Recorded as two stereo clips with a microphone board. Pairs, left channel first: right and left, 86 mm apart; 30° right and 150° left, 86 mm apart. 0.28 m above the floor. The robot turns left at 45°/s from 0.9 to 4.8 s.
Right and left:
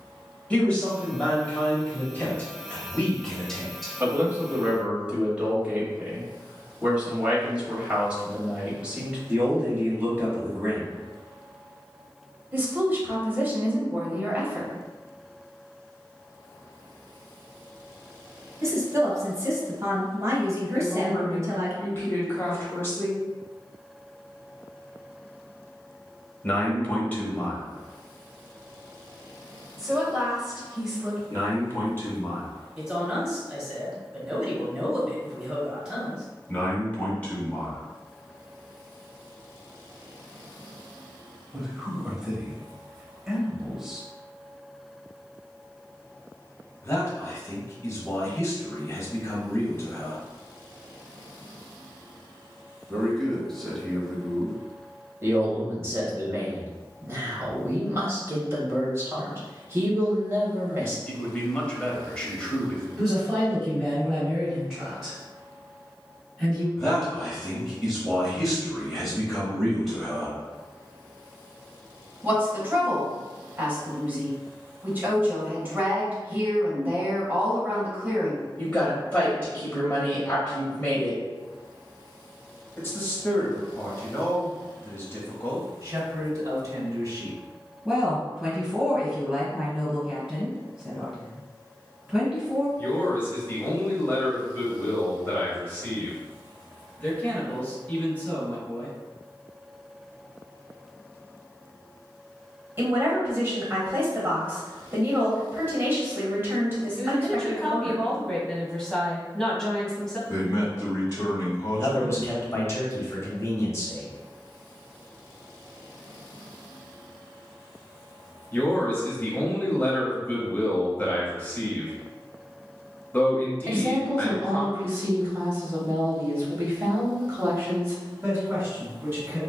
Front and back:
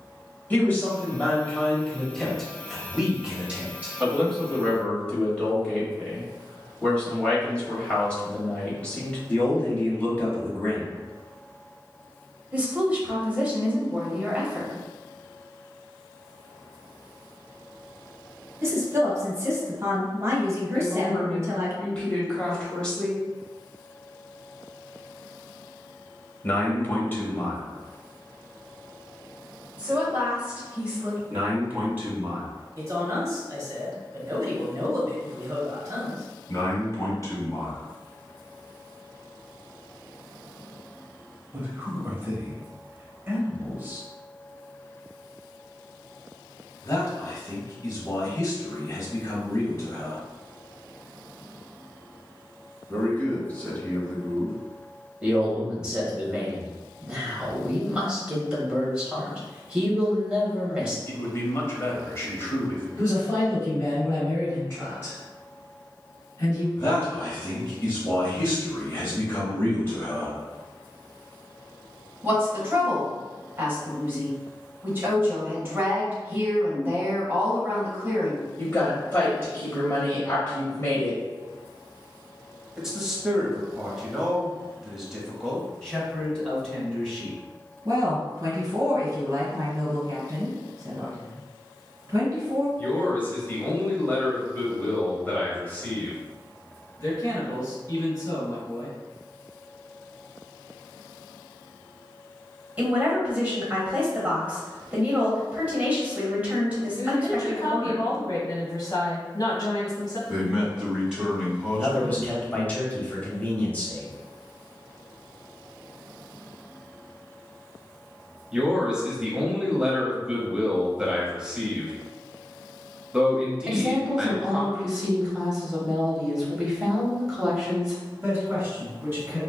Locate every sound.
0.5 s a man speaking: 45° right, 1.4 m; by 3.9 s straight behind, 1.4 m
4.0 s a man speaking: 65° left, 1.4 m; by 9.2 s 30° left, 1.4 m
9.3 s a man speaking: 30° left, 1.5 m
12.5 s a woman speaking: 105° left, 0.9 m
18.6 s a woman speaking: 115° left, 1.3 m
20.8 s a woman speaking: 95° right, 1.4 m
26.4 s a man speaking: 50° right, 0.9 m
29.8 s a woman speaking: 170° left, 1.5 m
31.3 s a man speaking: 145° right, 1.6 m
32.8 s a man speaking: 165° left, 1.2 m
36.5 s a man speaking: 30° right, 1.7 m
41.5 s a man speaking: 165° left, 0.9 m
46.8 s a man speaking: 50° right, 1.4 m
52.9 s a man speaking: 10° right, 1.1 m
55.2 s a man speaking: 80° left, 1.2 m
61.1 s a man speaking: 25° right, 1.0 m
63.0 s a man speaking: 5° left, 1.9 m
66.8 s a man speaking: 5° right, 1.0 m
72.2 s a woman speaking: 125° left, 1.5 m
78.6 s a woman speaking: 45° right, 1.0 m
82.8 s a man speaking: 130° right, 1.1 m
85.8 s a man speaking: 50° left, 1.7 m
87.8 s a woman speaking: 170° left, 1.6 m
92.8 s a man speaking: 70° right, 1.3 m
97.0 s a man speaking: 30° right, 1.6 m
102.8 s a woman speaking: 105° left, 1.5 m
107.0 s a woman speaking: 10° right, 1.6 m
110.3 s a man speaking: 130° right, 1.8 m
111.7 s a man speaking: 85° right, 1.1 m
118.5 s a man speaking: 135° right, 1.2 m
123.7 s a woman speaking: 75° left, 1.0 m
128.2 s a man speaking: 120° left, 1.6 m